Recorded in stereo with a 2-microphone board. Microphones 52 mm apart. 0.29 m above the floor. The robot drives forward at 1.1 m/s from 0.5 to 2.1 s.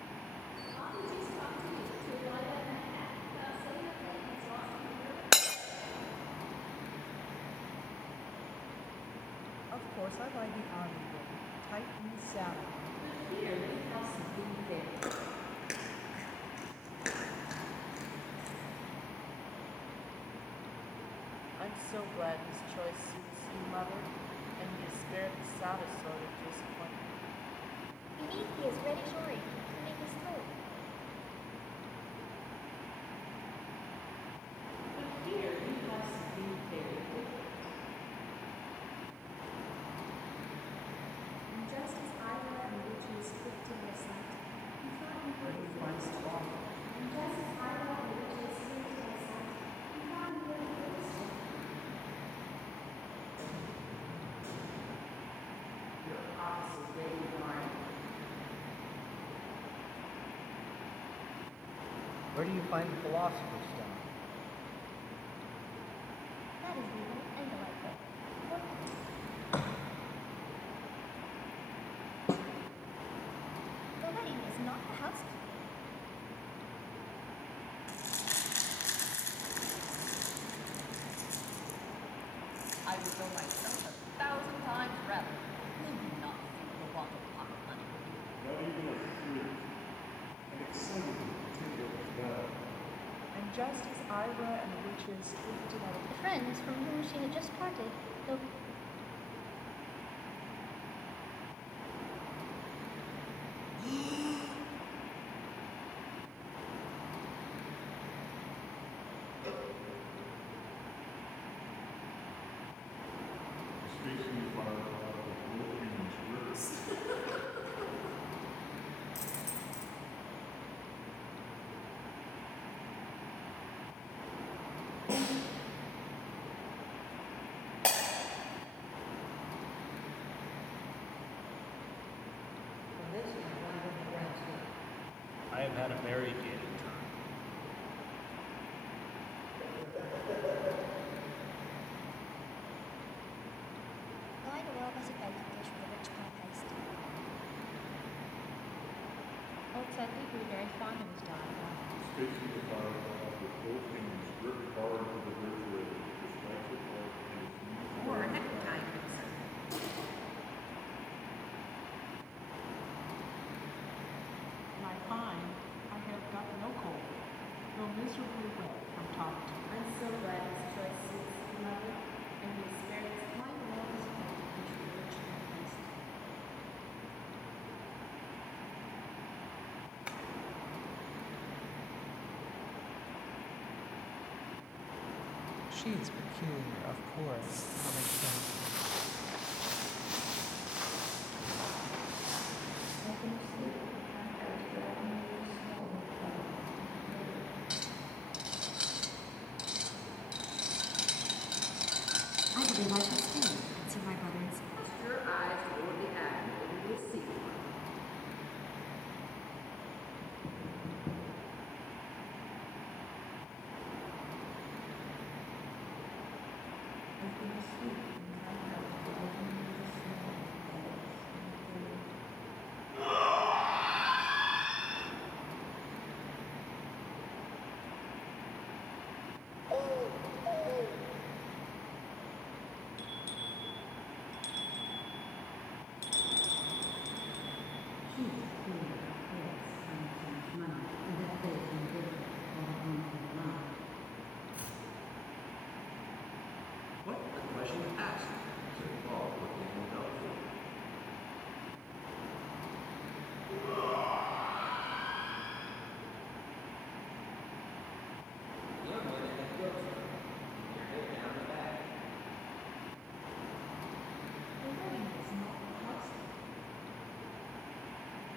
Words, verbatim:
Of course, I buy the army one, Titan salad. But here we have something there. I'm so glad his choice suits you, Mother, and the asparagus salad sort of disappointed. You need his reddish orange to make his throat. But here you have something very different. And just as Iowa and Richie's fifteen were sent, he thought he heard a voice talk. And just as Iowa and Richie's fifteen were sent, he thought he heard a voice talk. Your office is ready, Lauren. Where do you find the Philosopher's Stone? That is the one and the light bulb. The wedding is not the housekeeping. I would go myself a thousand times rather. You do not think the want of pocket money will do. Not even a few. An exciting tingle of bell. And just as Ira and the witches drifted out, the friends from whom she had just parted, though I have had a very gay time. Why the world must have baking dish with a rich pie paste? Old Sedley grew very fond of his daughter. Stacy the firefly with both hands gripped hard to the refrigerator, his legs apart and his knees or necktie. I find I have got no cold, though miserably wet from top to toe. I'm so glad his choice suits you, Mother, and the asparagus my world is going to be rich and blessed. She is peculiar, of course. That makes sense. I can see. I believe I shall stay and see my brother and sister. Cast your eyes toward the avenue and you will see one. I've been asleep in my house for over the snow What the question asked? said Paul, looking doubtful. You're more than a guilty. Your head down the back. The wedding is not the house.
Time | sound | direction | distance
0.7 | a woman speaking | 65° right (ahead or behind) | 6.5 m
5.3 | breaking glass | 10° right (ahead or behind) | 0.7 m
9.7 | a woman speaking | 35° left (ahead or behind) | 1.2 m
13.0 | a woman speaking | 45° right (ahead or behind) | 5.5 m
15.0 | chewing | 15° right (ahead or behind) | 3.5 m
21.6 | a woman speaking | 25° right (ahead or behind) | 1.0 m
28.2 | a woman speaking | 25° left (ahead or behind) | 1.4 m
35.0 | a woman speaking | 30° left (ahead or behind) | 5 m
41.5 | a woman speaking | 55° right (ahead or behind) | 4 m
45.4 | a man speaking | 45° right (ahead or behind) | 2.5 m
47.0 | a woman speaking | 25° right (ahead or behind) | 8.5 m
53.4 | an explosion | 50° right (ahead or behind) | 4.5 m
56.0 | a woman speaking | 30° right (ahead or behind) | 4.5 m
62.3 | a man speaking | 30° right (ahead or behind) | 1.2 m
66.6 | a woman speaking | 45° right (ahead or behind) | 1.2 m
68.7 | a sliding door | 45° left (ahead or behind) | 2 m
72.3 | a snare drum | 70° left (ahead or behind) | 1.5 m
74.0 | a woman speaking | 30° left (ahead or behind) | 1.3 m
77.9 | crumpling | 55° left (ahead or behind) | 1.9 m
82.8 | a woman speaking | 30° right (ahead or behind) | 1.6 m
88.4 | a man speaking | 55° left (ahead or behind) | 4.5 m
93.3 | a woman speaking | 30° right (ahead or behind) | 1.3 m
96.1 | a woman speaking | 25° right (ahead or behind) | 1.1 m
103.8 | breathing | 5° right (ahead or behind) | 1.6 m
109.4 | a cowbell | 55° right (ahead or behind) | 1.5 m
113.8 | a man speaking | 5° right (ahead or behind) | 2.5 m
116.5 | a giggle | 50° left (ahead or behind) | 3 m
119.2 | a dropped coin | 70° left (ahead or behind) | 2.5 m
125.1 | a snare drum | 50° right (ahead or behind) | 4 m
127.8 | breaking glass | 20° left (ahead or behind) | 4.5 m
133.0 | a man speaking | 30° right (ahead or behind) | 6 m
135.5 | a man speaking | 20° right (ahead or behind) | 1.6 m
139.6 | laughter | 65° right (ahead or behind) | 8.5 m
144.4 | a woman speaking | 5° right (ahead or behind) | 1.4 m
149.7 | a woman speaking | 25° left (ahead or behind) | 1.2 m
151.9 | a man speaking | 45° right (ahead or behind) | 4.5 m
158.0 | a woman speaking | 35° right (ahead or behind) | 2.5 m
159.7 | crushing | 85° left | 5 m
164.8 | a woman speaking | 25° right (ahead or behind) | 2 m
169.7 | a woman speaking | 30° right (ahead or behind) | 4.5 m
173.3 | a woman speaking | 15° right (ahead or behind) | 3 m
180.1 | tapping | 25° right (ahead or behind) | 2 m
185.7 | a woman speaking | centre (ahead or behind) | 1.0 m
187.4 | footsteps | 10° left (ahead or behind) | 1.6 m
193.0 | a woman speaking | 35° right (ahead or behind) | 6 m
197.7 | a clink | 20° right (ahead or behind) | 1.0 m
202.6 | a woman speaking | 5° left (ahead or behind) | 2 m
204.7 | a woman speaking | 35° left (ahead or behind) | 4 m
210.2 | knocking | 50° left (ahead or behind) | 2 m
217.2 | a woman speaking | 60° right (ahead or behind) | 4 m
222.9 | a shout | 20° right (ahead or behind) | 1.5 m
229.7 | a bird | 15° right (ahead or behind) | 1.1 m
233.0 | a bell | 70° left (ahead or behind) | 2 m
238.1 | a woman speaking | 30° right (ahead or behind) | 3.5 m
244.5 | chopping | 30° right (ahead or behind) | 1.9 m
247.1 | a man speaking | 25° right (ahead or behind) | 4 m
253.5 | a shout | 60° left (ahead or behind) | 6.5 m
258.8 | a man speaking | 35° right (ahead or behind) | 7 m
264.6 | a woman speaking | 10° right (ahead or behind) | 3.5 m